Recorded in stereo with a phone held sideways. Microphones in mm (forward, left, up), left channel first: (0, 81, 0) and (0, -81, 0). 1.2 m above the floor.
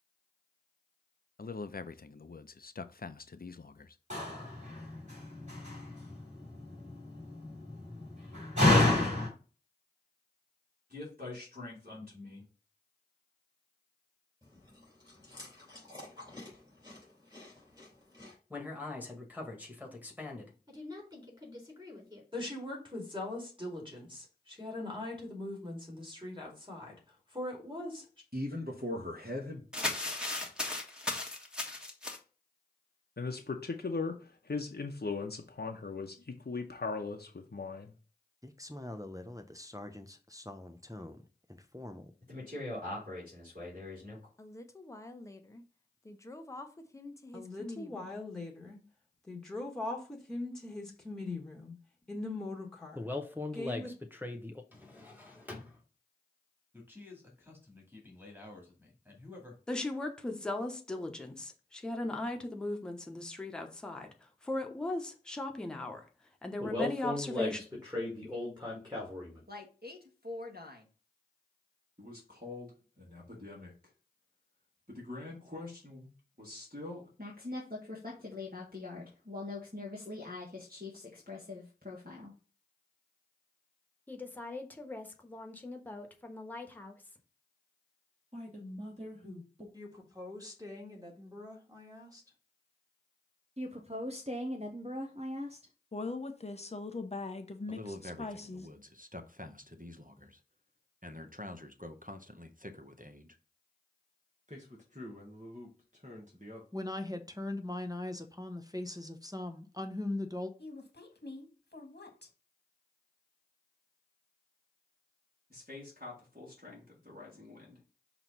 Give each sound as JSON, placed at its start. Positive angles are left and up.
{"t": 1.4, "sound": "a man speaking", "side_deg": 60, "distance_m": 0.6}
{"t": 4.1, "sound": "a door slam", "side_deg": -50, "distance_m": 4.0}
{"t": 10.9, "sound": "a man speaking", "side_deg": -60, "distance_m": 2.5}
{"t": 14.4, "sound": "chewing", "side_deg": -25, "distance_m": 4.0}
{"t": 18.5, "sound": "a man speaking", "side_deg": -10, "distance_m": 1.8}
{"t": 20.7, "sound": "a woman speaking", "side_deg": -25, "distance_m": 4.0}
{"t": 22.3, "sound": "a woman speaking", "side_deg": -30, "distance_m": 2.5}
{"t": 28.3, "sound": "a man speaking", "side_deg": -70, "distance_m": 1.1}
{"t": 29.7, "sound": "crumpling", "side_deg": -5, "distance_m": 1.3}
{"t": 33.2, "sound": "a man speaking", "side_deg": 75, "distance_m": 0.7}
{"t": 38.4, "sound": "a man speaking", "side_deg": -20, "distance_m": 0.6}
{"t": 42.2, "sound": "a man speaking", "side_deg": -60, "distance_m": 3.0}
{"t": 44.4, "sound": "a woman speaking", "side_deg": 15, "distance_m": 0.9}
{"t": 47.3, "sound": "a woman speaking", "side_deg": 5, "distance_m": 1.3}
{"t": 53.0, "sound": "a man speaking", "side_deg": -10, "distance_m": 0.7}
{"t": 54.7, "sound": "a drawer", "side_deg": -10, "distance_m": 1.4}
{"t": 56.7, "sound": "a man speaking", "side_deg": -15, "distance_m": 2.0}
{"t": 59.7, "sound": "a woman speaking", "side_deg": 5, "distance_m": 1.1}
{"t": 66.6, "sound": "a man speaking", "side_deg": -25, "distance_m": 2.0}
{"t": 69.5, "sound": "a woman speaking", "side_deg": -65, "distance_m": 1.6}
{"t": 72.0, "sound": "a man speaking", "side_deg": -60, "distance_m": 1.9}
{"t": 77.2, "sound": "a woman speaking", "side_deg": -60, "distance_m": 1.5}
{"t": 84.1, "sound": "a woman speaking", "side_deg": 10, "distance_m": 1.1}
{"t": 88.3, "sound": "a woman speaking", "side_deg": -40, "distance_m": 2.5}
{"t": 89.7, "sound": "a woman speaking", "side_deg": -20, "distance_m": 1.8}
{"t": 93.6, "sound": "a woman speaking", "side_deg": -40, "distance_m": 0.7}
{"t": 95.9, "sound": "a woman speaking", "side_deg": 40, "distance_m": 0.8}
{"t": 97.7, "sound": "a man speaking", "side_deg": -55, "distance_m": 0.8}
{"t": 104.5, "sound": "a man speaking", "side_deg": -45, "distance_m": 1.3}
{"t": 106.7, "sound": "a woman speaking", "side_deg": -20, "distance_m": 0.8}
{"t": 110.6, "sound": "a woman speaking", "side_deg": 75, "distance_m": 1.6}
{"t": 115.5, "sound": "a man speaking", "side_deg": -60, "distance_m": 2.0}